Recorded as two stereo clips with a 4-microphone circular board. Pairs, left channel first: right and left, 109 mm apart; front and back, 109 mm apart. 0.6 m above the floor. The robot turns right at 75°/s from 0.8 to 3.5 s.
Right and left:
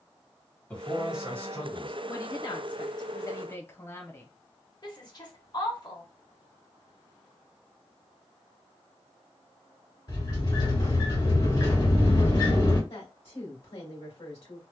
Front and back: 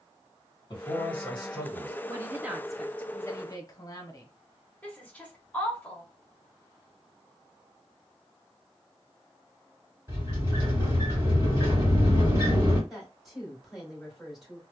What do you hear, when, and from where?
0.7 s a man speaking: 15° right, 1.3 m; by 1.9 s 70° left, 1.3 m
2.1 s a woman speaking: 140° right, 0.8 m; by 4.3 s 35° right, 0.8 m
4.8 s a woman speaking: 70° right, 1.0 m
10.1 s a sliding door: 125° right, 1.8 m
12.9 s a woman speaking: 90° right, 1.6 m